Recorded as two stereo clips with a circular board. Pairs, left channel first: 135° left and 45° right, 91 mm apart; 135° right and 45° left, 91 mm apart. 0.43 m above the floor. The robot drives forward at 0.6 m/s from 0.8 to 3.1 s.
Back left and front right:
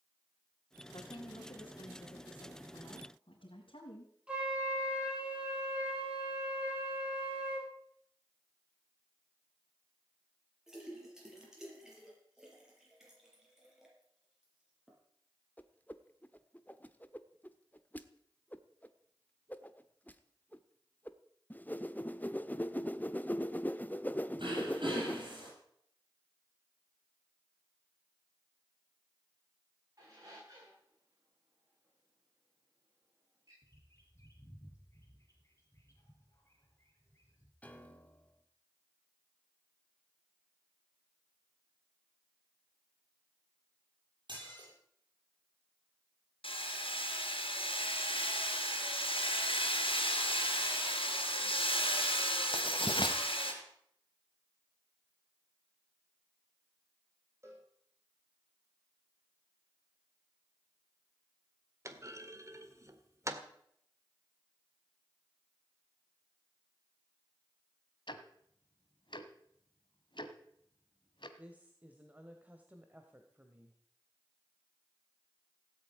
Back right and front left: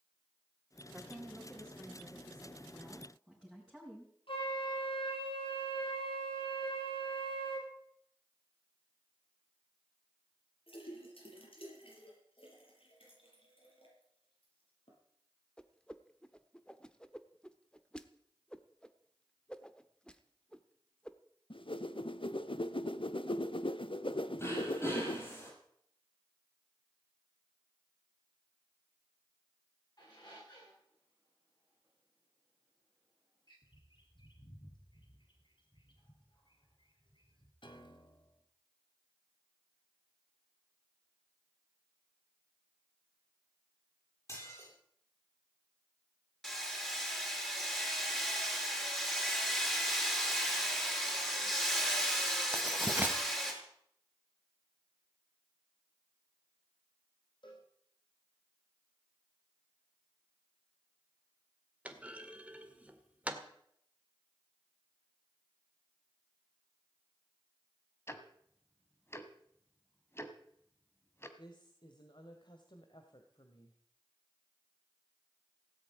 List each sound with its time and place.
0.9 s a woman speaking: 120° left, 3.5 m; by 4.1 s 140° left, 4 m
4.3 s a flute: 125° right, 5.5 m
10.7 s a splash: 130° right, 6 m
15.6 s a whoosh: 160° left, 1.0 m
21.5 s a whoosh: 155° right, 0.6 m
24.4 s throat clearing: 75° right, 7.5 m
30.0 s a squeak: 95° right, 8.5 m
33.6 s a bird: 165° right, 4 m
37.6 s a piano: 150° right, 2.0 m
44.3 s dishes clattering: 80° right, 7 m
46.4 s hammering: 140° left, 5 m
52.5 s writing: 115° left, 1.8 m
57.4 s a cowbell: 105° right, 5 m
61.9 s a clunk: 20° right, 1.6 m
68.1 s ticking: 160° left, 1.6 m
71.4 s a woman speaking: 115° right, 1.7 m